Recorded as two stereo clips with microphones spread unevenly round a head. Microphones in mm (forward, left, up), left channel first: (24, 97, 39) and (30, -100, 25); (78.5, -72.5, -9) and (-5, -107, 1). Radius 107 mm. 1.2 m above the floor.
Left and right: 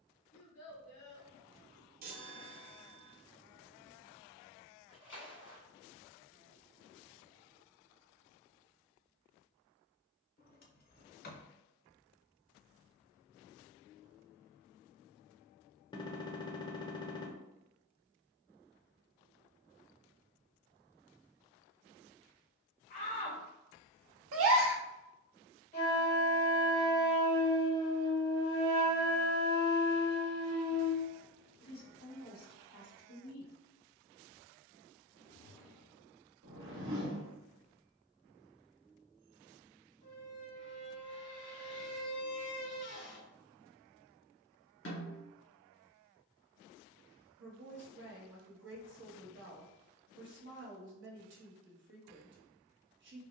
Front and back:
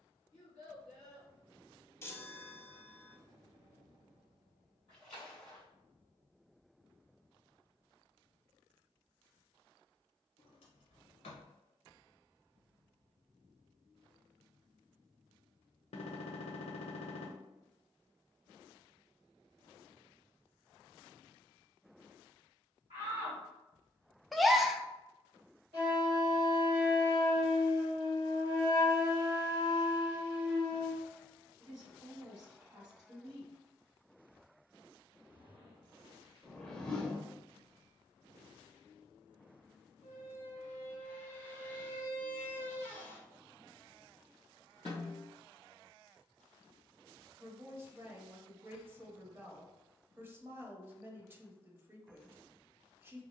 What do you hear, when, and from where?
0.3 s a child speaking: 90° left, 1.8 m
2.0 s a chime: 45° right, 0.6 m
4.9 s a splash: 80° left, 1.4 m
10.4 s a sliding door: 50° left, 0.6 m
15.9 s a gunshot: 25° left, 0.5 m
22.9 s a shout: 135° left, 2.0 m
24.3 s a gasp: 70° right, 0.5 m
25.7 s a flute: 155° left, 1.2 m
31.6 s a woman speaking: 110° left, 1.2 m
35.1 s a whoosh: 170° left, 1.2 m
36.4 s a whoosh: 60° right, 1.0 m
40.0 s a squeak: 140° left, 1.8 m
44.9 s a snare drum: 80° left, 1.6 m
47.4 s a woman speaking: 90° right, 1.1 m